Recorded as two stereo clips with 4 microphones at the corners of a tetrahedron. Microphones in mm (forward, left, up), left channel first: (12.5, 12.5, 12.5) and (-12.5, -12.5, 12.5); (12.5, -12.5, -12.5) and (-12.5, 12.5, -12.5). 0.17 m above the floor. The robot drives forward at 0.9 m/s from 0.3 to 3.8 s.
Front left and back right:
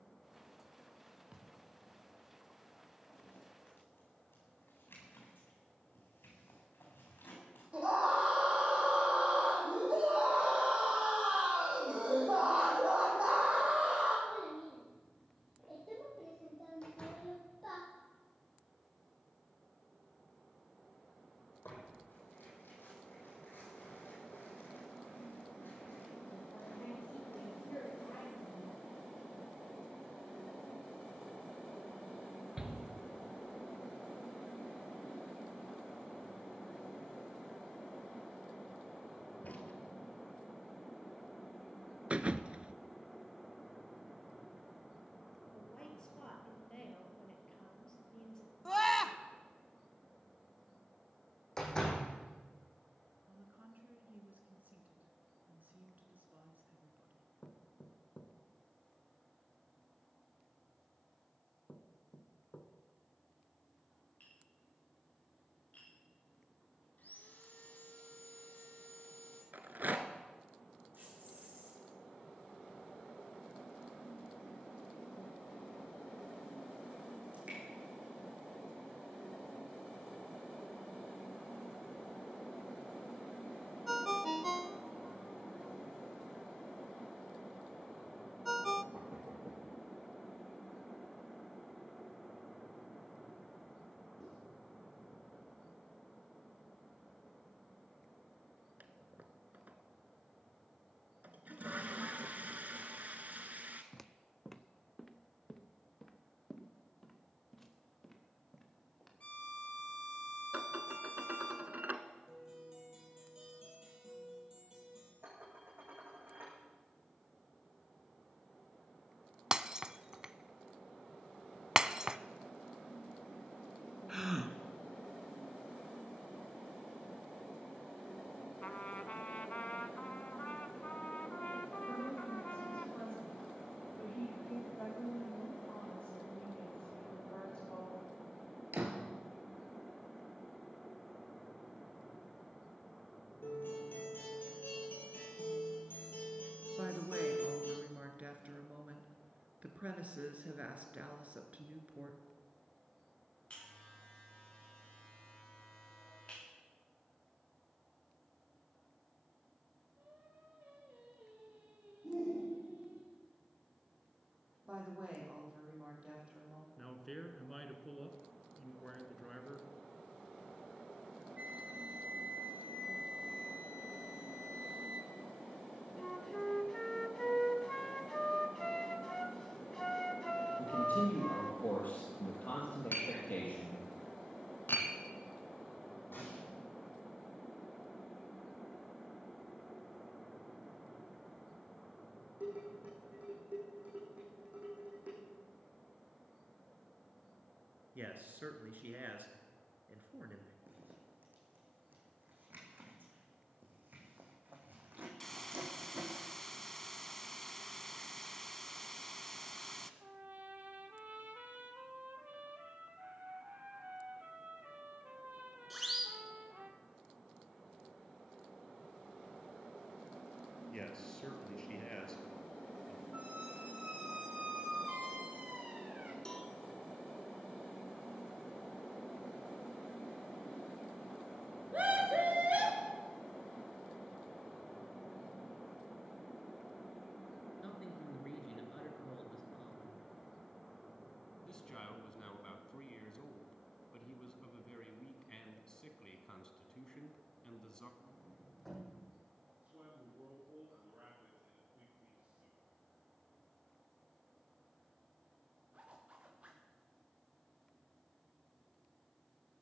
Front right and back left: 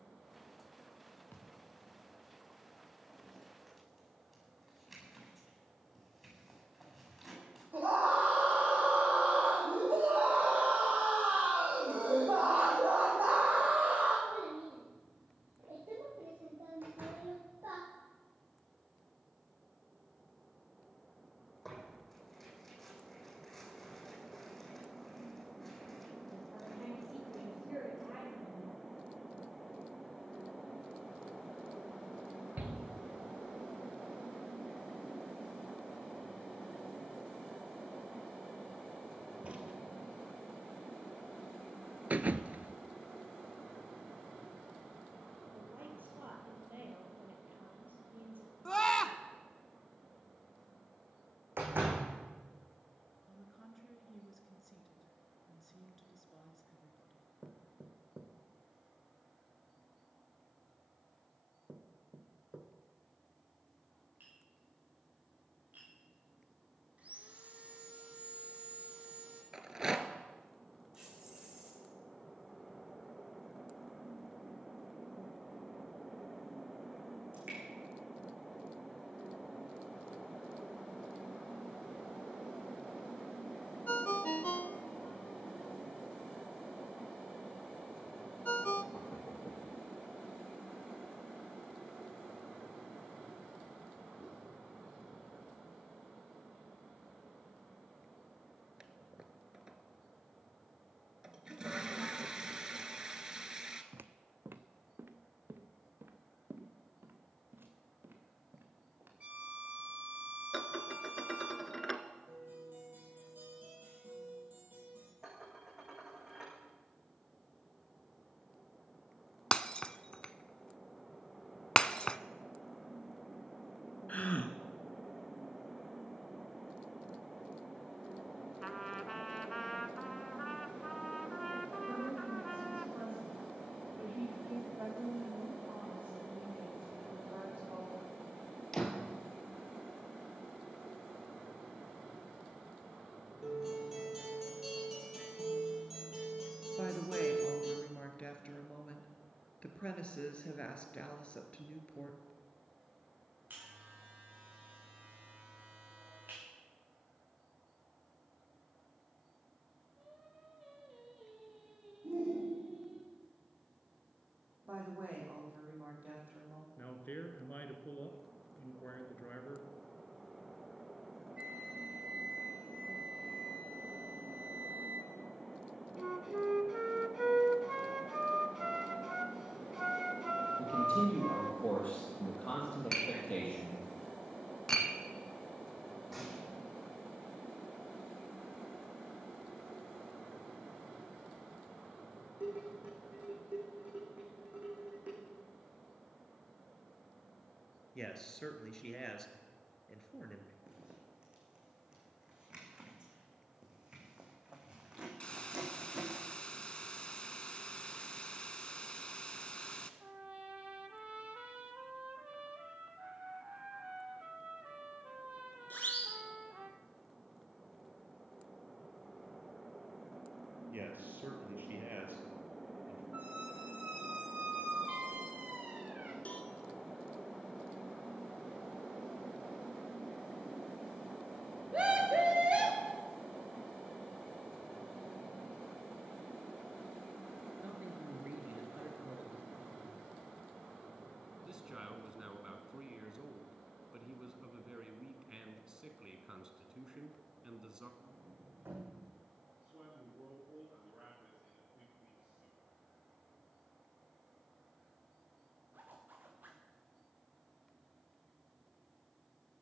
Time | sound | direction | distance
1.3 | a thud | 70° right | 3 m
3.1 | a zipper | 45° left | 9.5 m
7.7 | a scream | 170° left | 7 m
14.3 | a child speaking | 130° left | 5.5 m
16.8 | a door slam | 105° left | 6.5 m
21.6 | tearing paper | 40° left | 7 m
26.5 | a woman speaking | 60° left | 8.5 m
32.6 | a shout | 155° left | 3 m
39.4 | a crack | 85° left | 2 m
42.1 | a thud | 175° left | 0.7 m
45.5 | a woman speaking | 115° left | 4 m
48.6 | a scream | 10° right | 1.1 m
51.6 | a door slam | 115° left | 5.5 m
53.3 | a woman speaking | 130° right | 2.5 m
57.4 | knocking | 85° left | 1.4 m
64.2 | tapping | 95° left | 9.5 m
67.0 | sawing | 85° left | 2.5 m
69.5 | a rattle | 155° right | 1.3 m
70.9 | keys jangling | 155° right | 7.5 m
77.3 | dripping | straight behind | 6 m
83.9 | a ringtone | 50° right | 0.5 m
88.9 | knocking | 85° right | 5.5 m
94.2 | writing | 125° left | 6.5 m
98.8 | a toilet flushing | 160° right | 1.3 m
103.9 | footsteps | 125° left | 0.5 m
109.2 | a violin | 90° left | 2 m
110.5 | dishes clattering | 120° right | 1.1 m
112.3 | a guitar | 155° left | 5 m
115.2 | dishes clattering | 155° right | 8 m
119.5 | breaking glass | 85° right | 0.6 m
124.1 | a gasp | 65° right | 1.3 m
128.6 | a trumpet | 35° left | 0.9 m
131.9 | a woman speaking | 100° left | 10 m
138.7 | a door slam | 120° right | 3 m
143.4 | a guitar | 55° left | 4.5 m
146.8 | a woman speaking | 95° right | 2.5 m
153.5 | a buzzer | 100° left | 9.5 m
160.0 | singing | 150° right | 4 m
162.0 | a shout | 115° left | 6.5 m
164.7 | a woman speaking | 170° left | 6 m
166.8 | a man speaking | 40° right | 2 m
171.4 | a flute | 170° right | 3 m
176.0 | a flute | 85° left | 1.1 m
180.6 | a man speaking | 10° left | 4 m
182.9 | tapping | 30° left | 2.5 m
186.1 | a gunshot | 45° left | 7.5 m
192.4 | dishes clattering | straight behind | 6 m
197.9 | a man speaking | 120° right | 2.5 m
200.7 | a zipper | 160° right | 4 m
205.2 | a hiss | 25° right | 1.1 m
210.0 | a trumpet | 170° right | 1.8 m
215.7 | a siren | 50° right | 3 m
220.7 | a man speaking | 115° left | 3 m
223.1 | a squeak | straight behind | 2.5 m
226.2 | a cowbell | 20° right | 2.0 m
231.7 | a scream | 170° right | 3 m
237.6 | a man speaking | 120° left | 2.5 m
241.4 | a man speaking | 90° left | 1.5 m
248.0 | a sliding door | 130° left | 4 m
249.6 | a man speaking | 175° right | 5 m
255.7 | a zipper | 170° left | 4 m